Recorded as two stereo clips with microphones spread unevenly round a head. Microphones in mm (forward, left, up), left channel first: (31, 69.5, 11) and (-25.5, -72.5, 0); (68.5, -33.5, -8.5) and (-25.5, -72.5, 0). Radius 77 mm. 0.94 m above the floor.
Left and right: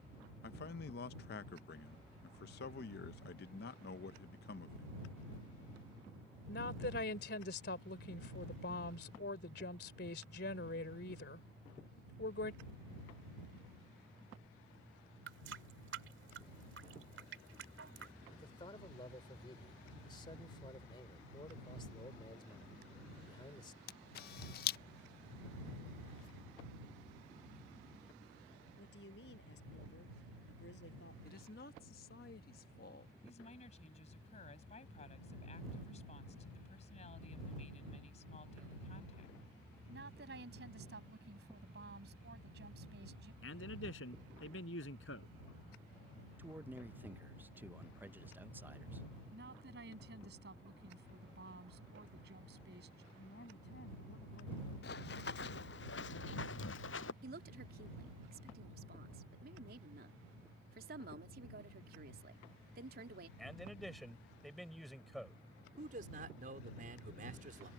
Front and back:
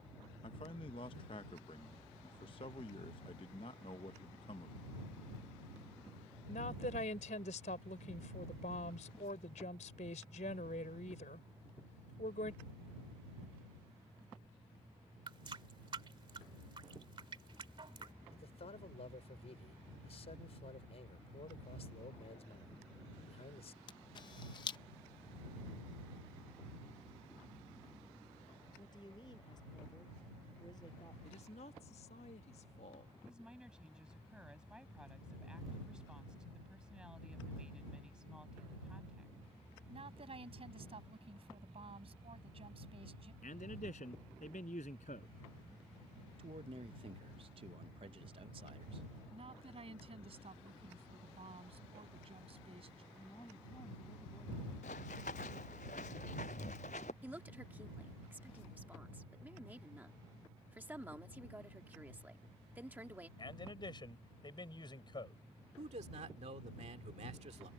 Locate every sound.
0.4 s a man speaking: 60° left
6.5 s a woman speaking: 45° left
15.3 s a running tap: 120° right
18.3 s a man speaking: 5° left
23.9 s a camera shutter: 65° left
28.8 s a woman speaking: 90° left
31.2 s a woman speaking: 45° left
33.2 s a woman speaking: 120° left
39.9 s a woman speaking: 135° right
43.4 s a man speaking: 65° left
46.4 s a man speaking: 175° left
49.3 s a woman speaking: 135° right
53.1 s a woman speaking: 90° left
54.8 s running footsteps: 45° left; by 57.1 s 70° left
57.2 s a woman speaking: 85° right
63.4 s a man speaking: 20° right
65.8 s a man speaking: 150° right